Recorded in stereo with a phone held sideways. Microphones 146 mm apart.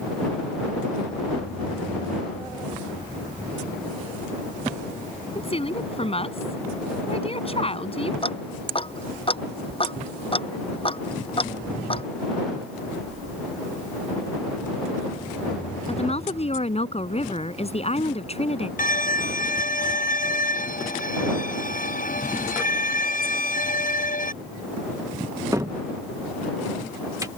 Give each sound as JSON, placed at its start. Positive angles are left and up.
{"t": 5.3, "sound": "a woman speaking", "side_deg": 40}
{"t": 8.2, "sound": "ticking", "side_deg": 40}
{"t": 15.9, "sound": "a woman speaking", "side_deg": 45}
{"t": 18.8, "sound": "a violin", "side_deg": 70}
{"t": 25.5, "sound": "a cupboard door", "side_deg": -20}